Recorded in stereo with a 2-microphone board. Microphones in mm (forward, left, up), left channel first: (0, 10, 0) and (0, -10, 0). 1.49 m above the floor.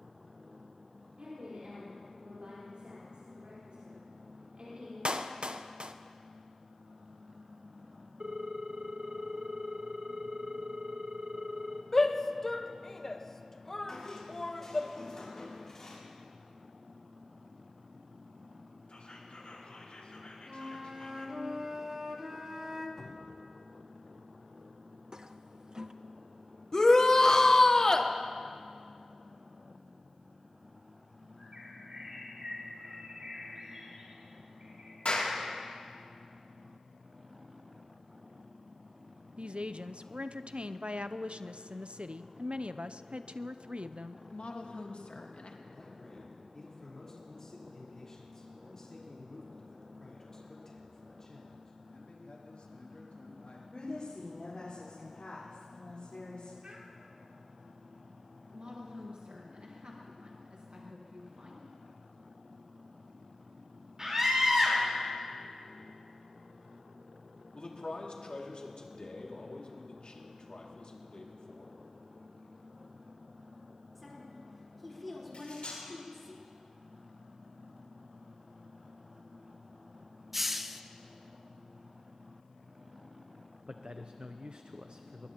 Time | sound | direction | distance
1.2 | a woman speaking | 85° right | 4 m
5.0 | a clap | 55° right (ahead or behind) | 0.6 m
8.2 | a ringtone | 45° right (ahead or behind) | 1.1 m
11.9 | a shout | 15° left (ahead or behind) | 1.1 m
13.9 | a squeak | 20° left (ahead or behind) | 6 m
18.9 | whispering | 70° left (ahead or behind) | 4.5 m
20.5 | a flute | 25° right (ahead or behind) | 1.4 m
23.0 | a cupboard door | 25° left (ahead or behind) | 3 m
25.1 | a toilet flushing | 35° right (ahead or behind) | 0.6 m
26.7 | a shout | 35° left (ahead or behind) | 1.0 m
31.4 | a bird | 50° right (ahead or behind) | 6.5 m
35.0 | a clap | 80° left | 2.5 m
39.4 | a woman speaking | 70° right (ahead or behind) | 0.5 m
44.3 | a woman speaking | 75° left (ahead or behind) | 1.5 m
45.6 | a man speaking | 25° left (ahead or behind) | 4 m
51.8 | a man speaking | 80° left | 3 m
53.7 | a woman speaking | 70° left (ahead or behind) | 4.5 m
56.6 | a child speaking | 65° right (ahead or behind) | 2.5 m
58.5 | a woman speaking | 65° right (ahead or behind) | 1.4 m
64.0 | a scream | 25° right (ahead or behind) | 4 m
67.5 | a man speaking | 55° left (ahead or behind) | 2.5 m
74.0 | a woman speaking | 5° left (ahead or behind) | 4.5 m
75.3 | cutlery clinking | 70° left (ahead or behind) | 7 m
80.3 | a hiss | 5° right (ahead or behind) | 0.6 m
83.7 | a man speaking | 65° right (ahead or behind) | 0.5 m